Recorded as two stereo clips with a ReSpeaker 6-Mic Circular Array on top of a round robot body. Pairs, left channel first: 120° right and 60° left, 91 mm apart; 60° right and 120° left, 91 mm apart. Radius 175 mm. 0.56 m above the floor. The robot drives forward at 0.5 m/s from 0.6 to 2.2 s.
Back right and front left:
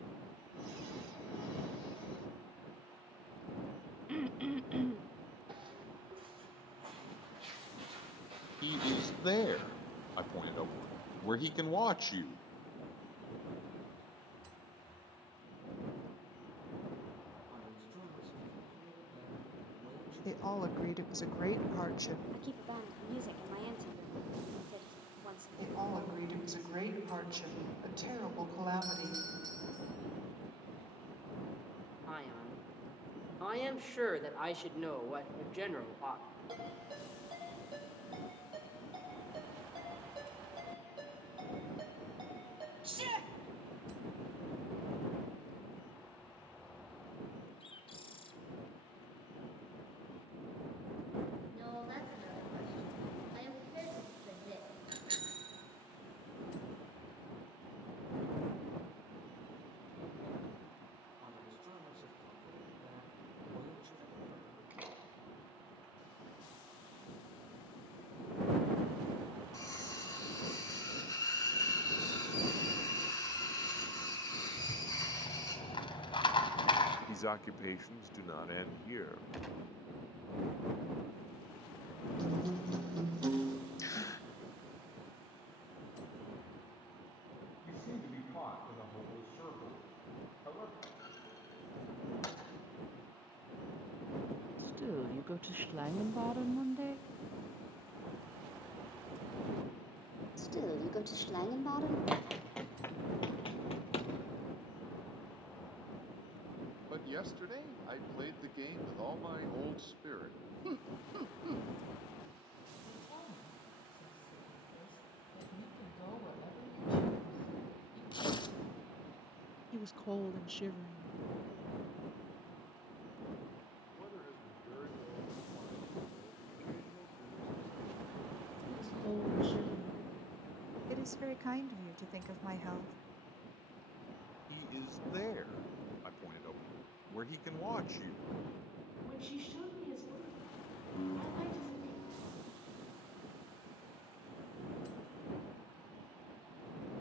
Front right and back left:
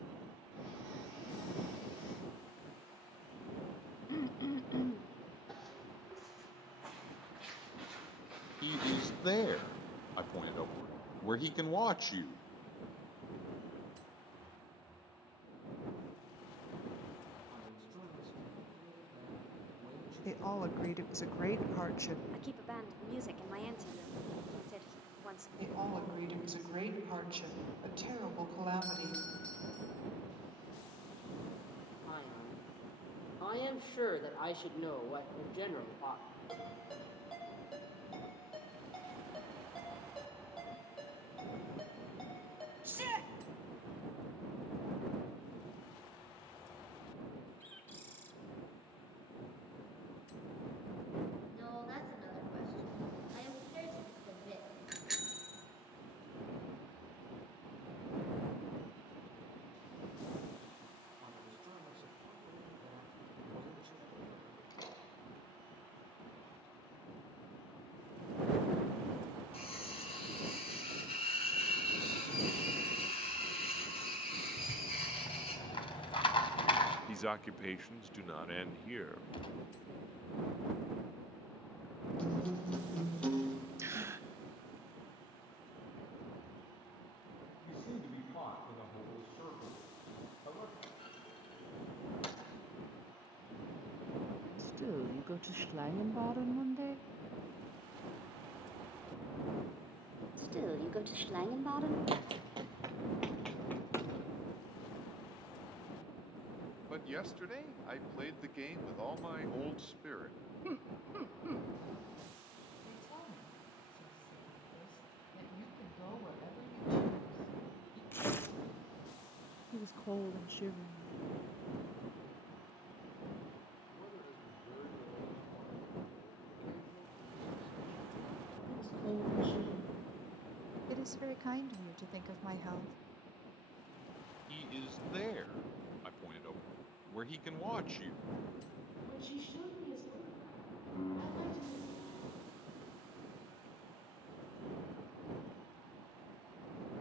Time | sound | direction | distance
4.1 | throat clearing | 15° right | 0.5 m
5.5 | footsteps | 25° left | 1.8 m
8.6 | a man speaking | 90° right | 0.9 m
17.5 | a man speaking | 75° left | 6.5 m
20.2 | a woman speaking | 100° right | 0.7 m
22.3 | a woman speaking | 35° left | 1.5 m
25.6 | a woman speaking | 95° left | 5 m
28.8 | a doorbell | 15° left | 3.5 m
32.1 | a man speaking | 30° right | 2.5 m
36.5 | a ringtone | 25° left | 10 m
42.8 | a shout | 55° left | 3 m
47.6 | a bird | 130° right | 2.5 m
51.5 | a woman speaking | 30° left | 8 m
54.9 | a bicycle bell | 35° left | 2 m
61.2 | a man speaking | 85° left | 6 m
64.7 | a door slam | 15° right | 4 m
69.5 | cutlery clinking | 60° right | 5 m
74.6 | a rattle | 90° right | 2 m
77.1 | a man speaking | 145° right | 0.7 m
79.3 | a gunshot | 30° right | 0.7 m
82.2 | a guitar | 20° left | 9 m
83.8 | a gasp | 175° right | 0.6 m
87.6 | a man speaking | 50° right | 4 m
90.8 | a clunk | 65° right | 4.5 m
94.6 | a woman speaking | 105° left | 0.7 m
100.4 | a woman speaking | 165° right | 1.7 m
102.1 | running footsteps | 140° left | 1.0 m
106.9 | a man speaking | 40° left | 1.5 m
110.6 | laughter | 55° left | 1.3 m
112.8 | a woman speaking | 90° right | 4.5 m
118.1 | tearing paper | 120° right | 1.6 m
119.7 | a woman speaking | 35° right | 0.6 m
123.9 | a man speaking | 50° right | 3 m
128.7 | a woman speaking | 25° right | 8 m
130.9 | a woman speaking | 100° left | 0.9 m
134.5 | a man speaking | 135° right | 0.6 m
139.1 | a woman speaking | 20° right | 9 m
140.9 | a piano | 85° right | 1.3 m